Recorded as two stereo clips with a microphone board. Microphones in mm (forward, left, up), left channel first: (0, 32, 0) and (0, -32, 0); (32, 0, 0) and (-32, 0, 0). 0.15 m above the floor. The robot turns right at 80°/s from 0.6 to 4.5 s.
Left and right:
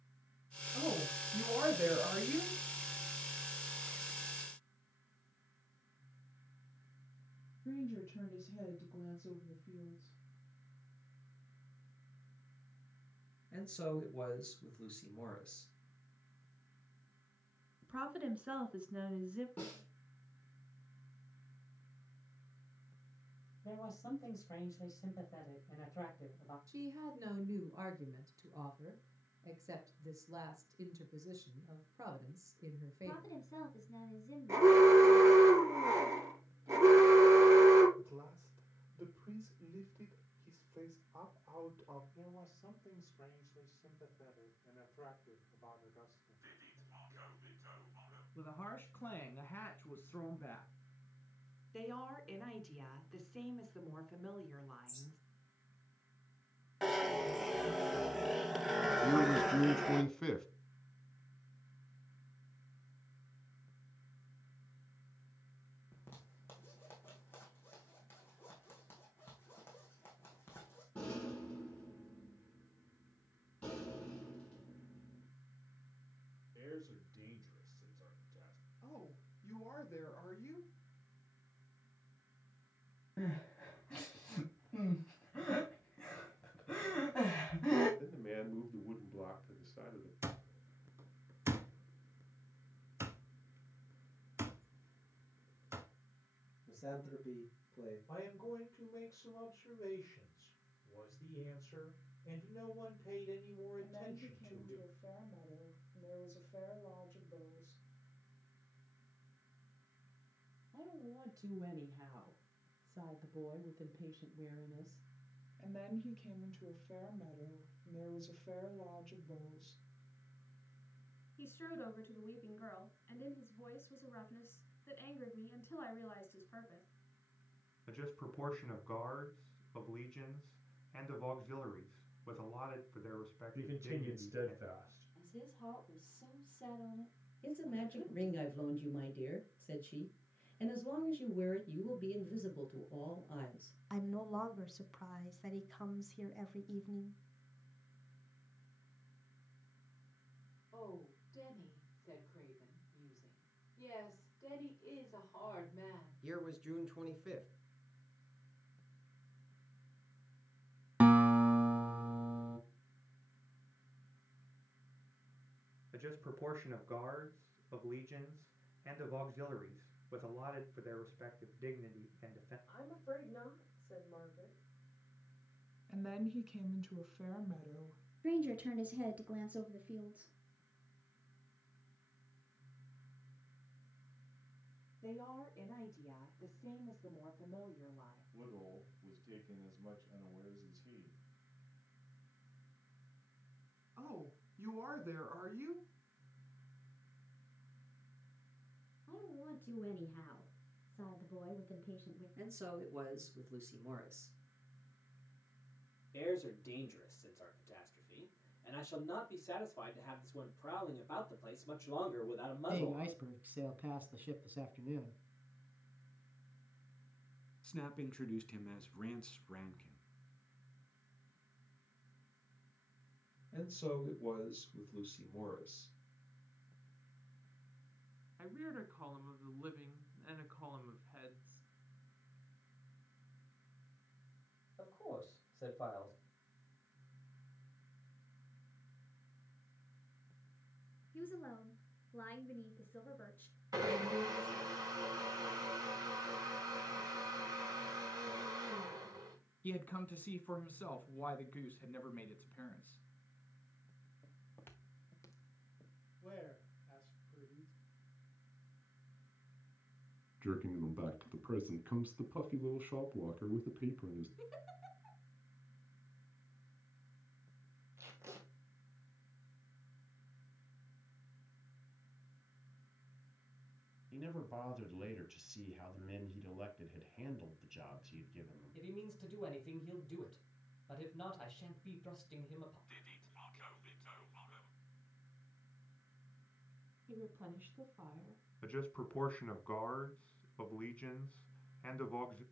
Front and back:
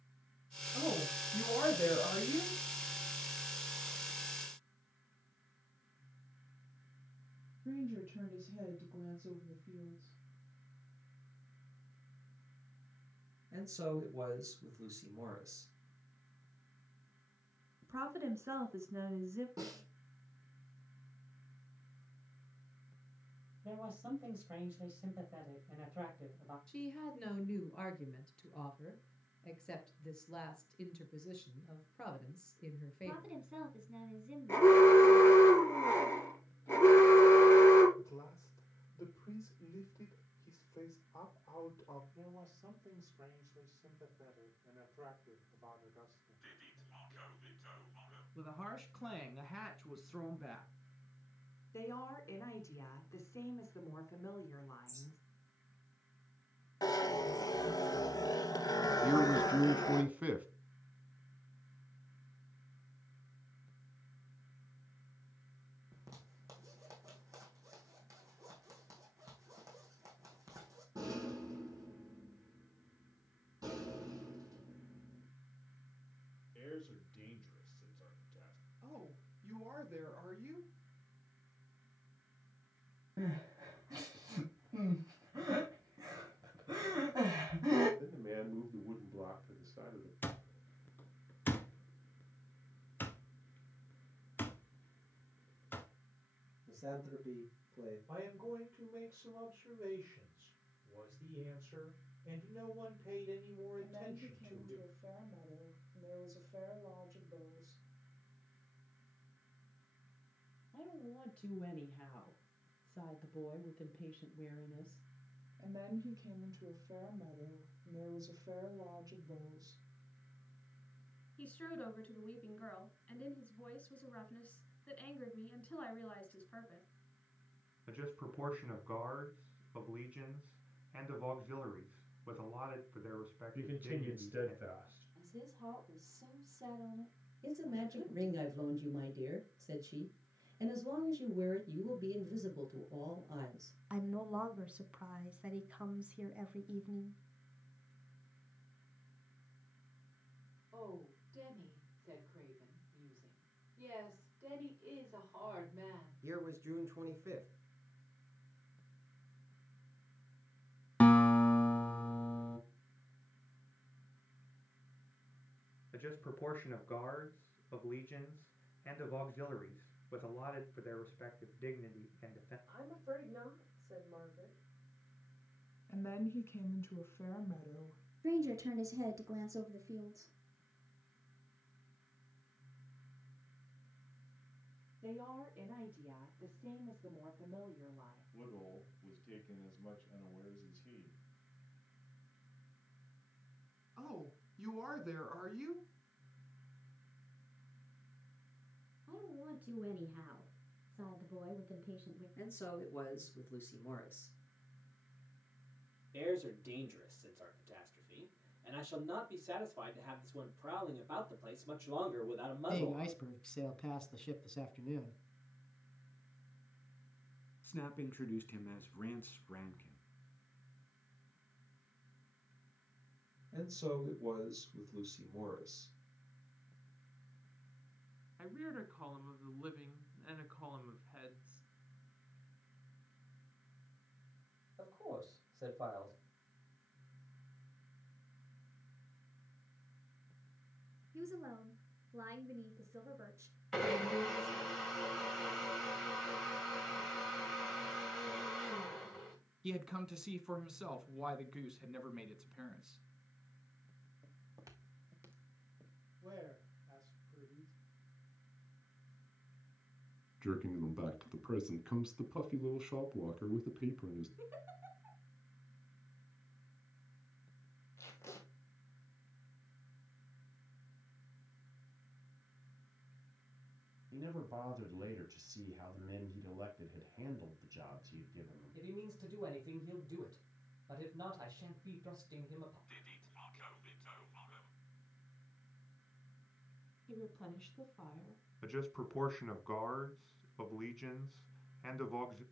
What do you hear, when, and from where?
0.7 s a woman speaking: 115° right, 3 m; by 2.6 s 30° left, 3 m
7.7 s a woman speaking: 130° left, 3 m
13.5 s a man speaking: 160° left, 3 m
17.8 s a woman speaking: 155° right, 2.0 m
19.6 s a snare drum: 150° left, 7 m
23.6 s a man speaking: 125° left, 5 m
26.7 s a woman speaking: 75° right, 2.5 m
33.0 s a woman speaking: 110° left, 3.5 m
34.5 s an alarm: 50° right, 3.5 m
38.0 s a man speaking: 35° right, 3.5 m
42.1 s a man speaking: 135° left, 6 m
46.4 s whispering: 85° right, 1.8 m
48.4 s a woman speaking: 95° left, 1.1 m
51.7 s a woman speaking: straight ahead, 1.8 m
54.9 s a bird: 165° left, 3 m
56.8 s a zipper: 5° right, 0.9 m
59.0 s a man speaking: 155° left, 1.0 m
65.9 s a zipper: 145° left, 3 m
71.0 s a rattle: 155° left, 4.5 m
76.5 s a man speaking: 75° right, 4 m
78.8 s a woman speaking: 130° left, 3 m
83.2 s crying: 165° left, 4 m
88.0 s a man speaking: 170° left, 2.5 m
90.2 s an alarm clock: 55° right, 0.9 m
96.7 s a man speaking: 140° left, 4 m
98.1 s a man speaking: 125° left, 4.5 m
103.8 s a woman speaking: 145° left, 6.5 m
110.7 s a woman speaking: 70° right, 3 m
115.6 s a woman speaking: 170° left, 3 m
121.4 s a woman speaking: 60° left, 2.0 m
127.9 s a man speaking: 150° left, 1.7 m
133.6 s a man speaking: 125° right, 2.5 m
135.2 s a woman speaking: 150° left, 5 m
137.4 s a woman speaking: 150° left, 3.5 m
143.9 s a woman speaking: 170° left, 1.1 m
150.7 s a woman speaking: 130° left, 6.5 m
156.2 s a man speaking: 170° right, 2.0 m
161.0 s a guitar: 45° right, 0.7 m
165.9 s a man speaking: 55° right, 2 m
172.7 s a woman speaking: 150° left, 6 m
175.9 s a woman speaking: 10° right, 1.4 m
178.2 s a woman speaking: 155° right, 2 m
185.0 s a woman speaking: 120° left, 6.5 m
188.3 s a man speaking: 70° right, 3.5 m
194.0 s a woman speaking: 100° right, 1.4 m
199.1 s a woman speaking: 130° left, 1.9 m
202.4 s a man speaking: 50° right, 3 m
206.1 s a man speaking: 135° left, 4.5 m
212.7 s a man speaking: 65° right, 1.1 m
217.6 s a man speaking: 30° left, 1.2 m
223.5 s a man speaking: 150° left, 4 m
228.4 s a woman speaking: 125° right, 1.2 m
234.8 s a man speaking: 150° left, 7 m
241.1 s a woman speaking: 145° left, 2 m
243.7 s a blender: 85° right, 3.5 m
249.6 s a man speaking: 110° left, 1.4 m
254.2 s footsteps: 155° left, 1.6 m; by 255.9 s 110° left, 1.4 m
256.2 s a man speaking: 160° left, 4.5 m
260.4 s a man speaking: 115° right, 1.5 m
264.4 s a giggle: 175° left, 1.3 m
268.0 s tape being pulled: 45° right, 1.7 m
274.1 s a man speaking: 175° right, 3 m
278.7 s a man speaking: 165° left, 4 m
282.9 s whispering: 50° left, 1.2 m
287.1 s a woman speaking: 75° right, 1.6 m
288.6 s a man speaking: 85° left, 1.3 m